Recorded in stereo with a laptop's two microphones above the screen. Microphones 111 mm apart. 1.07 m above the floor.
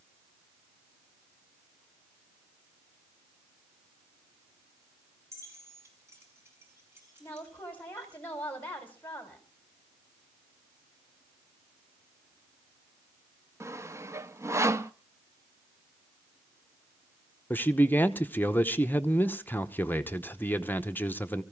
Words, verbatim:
Now, of course, I ought to know all about Estrella. So she began to feel that she had miscalculated the advantages of an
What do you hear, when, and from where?
5.3 s keys jangling: 25° right (ahead or behind), 6.5 m; by 8.2 s 20° right (ahead or behind), 8 m
7.2 s a woman speaking: 15° left (ahead or behind), 4.5 m
13.6 s sawing: 25° right (ahead or behind), 0.7 m
17.5 s a man speaking: 15° left (ahead or behind), 0.9 m